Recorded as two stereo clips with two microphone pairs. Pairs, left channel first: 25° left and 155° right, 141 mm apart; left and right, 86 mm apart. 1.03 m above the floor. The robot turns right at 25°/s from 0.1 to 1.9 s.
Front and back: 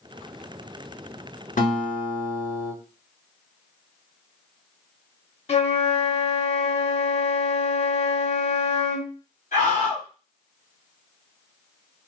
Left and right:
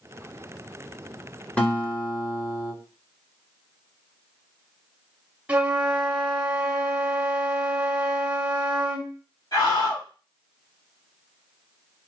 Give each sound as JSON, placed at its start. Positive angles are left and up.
{"t": 1.6, "sound": "a guitar", "azimuth_deg": 20, "distance_m": 1.8}
{"t": 5.5, "sound": "a flute", "azimuth_deg": -15, "distance_m": 1.1}
{"t": 9.5, "sound": "a scream", "azimuth_deg": 55, "distance_m": 2.0}